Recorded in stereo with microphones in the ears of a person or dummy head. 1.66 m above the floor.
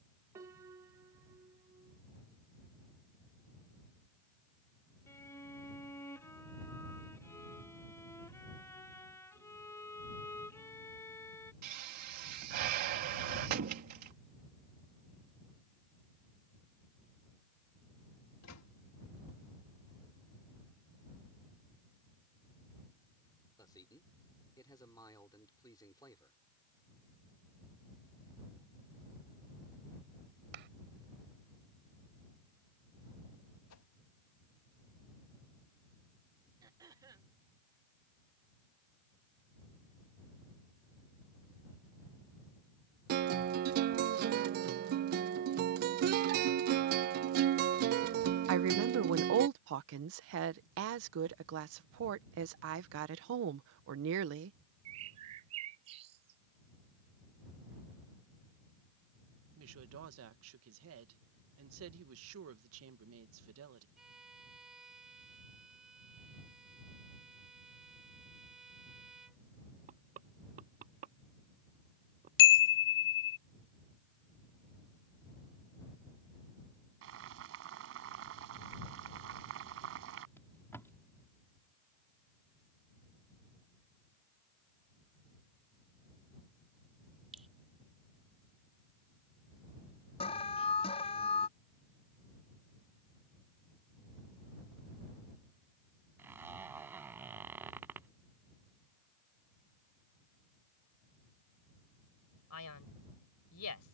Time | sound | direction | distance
0.3 | a piano | 15° right (ahead or behind) | ?
5.1 | a violin | 10° left (ahead or behind) | ?
11.6 | a pop | 50° right (ahead or behind) | ?
18.4 | a microwave | 85° left | ?
23.6 | a man speaking | 15° left (ahead or behind) | ?
30.5 | a clap | 70° right (ahead or behind) | ?
33.7 | a whoosh | 80° left | ?
36.6 | throat clearing | 20° right (ahead or behind) | ?
43.1 | a guitar | 55° right (ahead or behind) | ?
48.5 | a woman speaking | 70° right (ahead or behind) | ?
54.9 | a bird | 35° right (ahead or behind) | ?
59.6 | a woman speaking | 80° right | ?
64.0 | a violin | 5° right (ahead or behind) | ?
69.9 | knocking | 45° right (ahead or behind) | ?
72.4 | a chime | 60° left (ahead or behind) | ?
77.0 | boiling | 75° right (ahead or behind) | ?
80.4 | tape being pulled | 10° left (ahead or behind) | ?
87.3 | dripping | 5° right (ahead or behind) | ?
90.2 | an alarm | 25° left (ahead or behind) | ?
96.2 | a zipper | 15° right (ahead or behind) | ?
102.5 | a man speaking | 80° left | ?